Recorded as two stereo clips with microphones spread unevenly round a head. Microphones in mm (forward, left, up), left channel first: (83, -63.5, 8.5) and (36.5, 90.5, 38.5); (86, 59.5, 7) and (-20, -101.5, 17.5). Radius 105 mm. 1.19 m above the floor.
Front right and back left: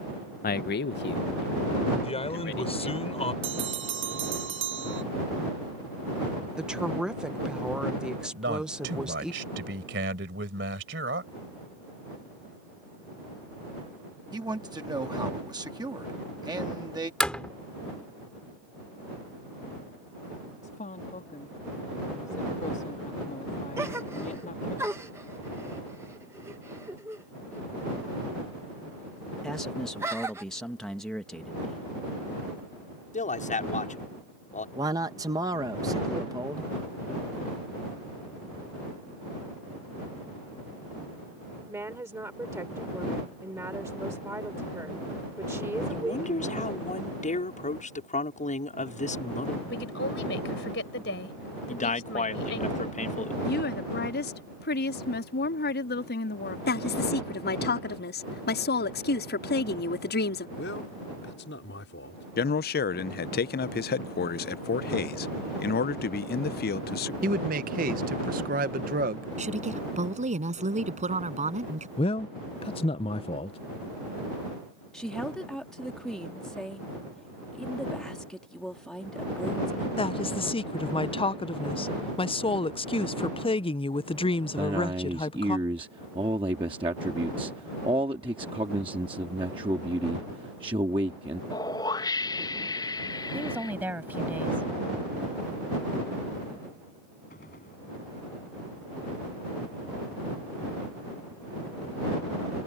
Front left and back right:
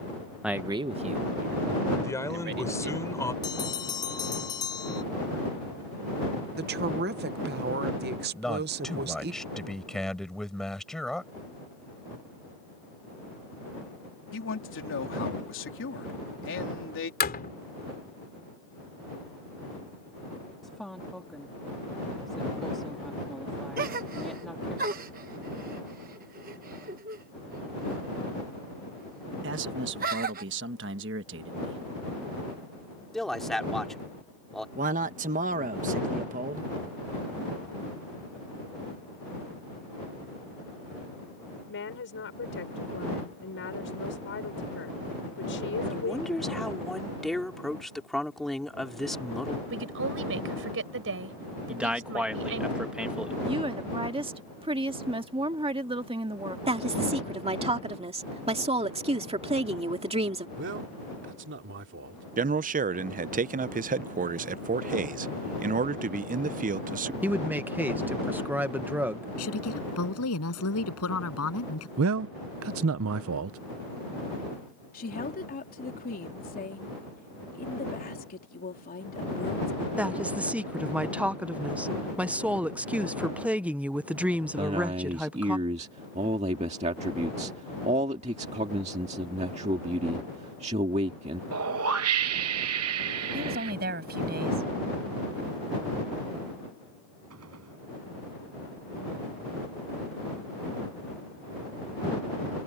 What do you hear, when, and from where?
0.4 s a man speaking: 35° right; by 3.0 s 90° right
2.0 s a man speaking: 20° right
3.4 s a bell: 130° left
6.6 s a woman speaking: 165° right
8.3 s a man speaking: 145° left
14.3 s a man speaking: 40° left
17.2 s a door slam: 15° left
20.6 s a woman speaking: 35° right
23.8 s a gasp: 175° right
29.4 s a man speaking: 160° right
33.1 s a man speaking: 30° right
34.8 s a man speaking: straight behind
41.7 s a woman speaking: 35° left
45.9 s a woman speaking: 30° right
49.7 s a woman speaking: 105° right
51.7 s a man speaking: 40° right
53.4 s a woman speaking: 60° right
56.7 s a woman speaking: 65° right
60.6 s a man speaking: 100° right
62.4 s a man speaking: 75° right
67.2 s a man speaking: 155° left
69.4 s a woman speaking: 60° left
72.0 s a man speaking: 130° right
74.9 s a woman speaking: 15° left
80.0 s a woman speaking: 40° right
84.6 s a man speaking: 175° left
91.5 s a whoosh: 145° right
93.3 s a woman speaking: 170° right
97.3 s a gunshot: 125° right